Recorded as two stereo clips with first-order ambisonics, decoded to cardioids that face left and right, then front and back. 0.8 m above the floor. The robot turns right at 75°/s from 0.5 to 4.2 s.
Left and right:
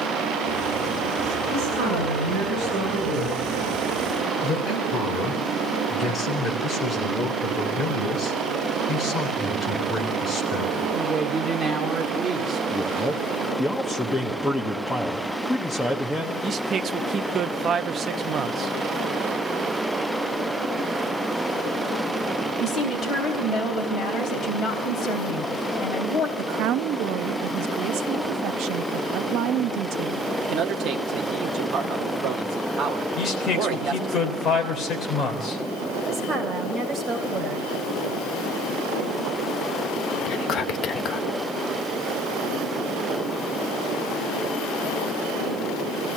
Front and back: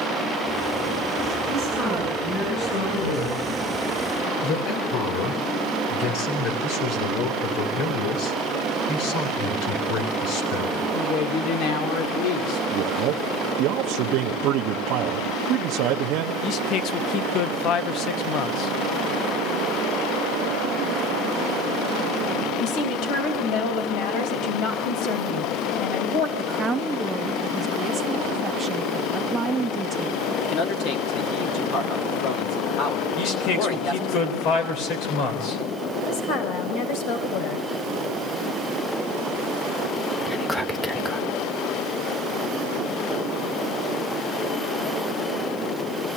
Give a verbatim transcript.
The emperor, guessing that this was the work of Vermilius, besought him to break the spell. He waited an hour at least. Well, the officer being a pretty good pilot, we decided to have these pigs will keep good five or six months. You seem determined to meddle with matters that do not concern you, and I want the crowning glory of his graceful perfection of outline and detail. You can undertake to heave to part of the province of power. These pigs will keep good five or six months. Miss Carlyle never spoke a word. Kenny Crockett, Kenny Crockett.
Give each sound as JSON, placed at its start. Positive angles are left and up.
{"t": 1.5, "sound": "a woman speaking", "azimuth_deg": -145, "distance_m": 9.0}
{"t": 4.4, "sound": "a man speaking", "azimuth_deg": 25, "distance_m": 4.0}
{"t": 10.9, "sound": "a woman speaking", "azimuth_deg": -20, "distance_m": 1.9}
{"t": 12.7, "sound": "a man speaking", "azimuth_deg": 170, "distance_m": 0.8}
{"t": 16.4, "sound": "a man speaking", "azimuth_deg": -30, "distance_m": 0.6}
{"t": 22.6, "sound": "a woman speaking", "azimuth_deg": 25, "distance_m": 3.5}
{"t": 26.4, "sound": "a woman speaking", "azimuth_deg": -105, "distance_m": 0.7}
{"t": 30.4, "sound": "a man speaking", "azimuth_deg": -35, "distance_m": 1.8}
{"t": 33.2, "sound": "a man speaking", "azimuth_deg": 30, "distance_m": 3.5}
{"t": 36.0, "sound": "a woman speaking", "azimuth_deg": -20, "distance_m": 3.5}
{"t": 40.3, "sound": "whispering", "azimuth_deg": 75, "distance_m": 0.7}